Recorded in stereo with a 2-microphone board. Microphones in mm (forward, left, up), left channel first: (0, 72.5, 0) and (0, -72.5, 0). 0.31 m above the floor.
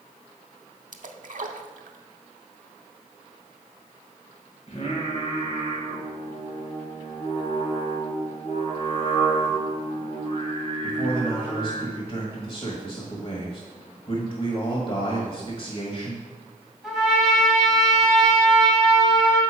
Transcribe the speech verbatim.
Surface of the waves, wouldn't we all die of asphyxiation?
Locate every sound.
0.9 s a splash: 65° right (ahead or behind), 0.6 m
4.7 s singing: 50° left (ahead or behind), 2.5 m
10.8 s a man speaking: 40° left (ahead or behind), 1.2 m
16.8 s a trumpet: 5° right (ahead or behind), 1.8 m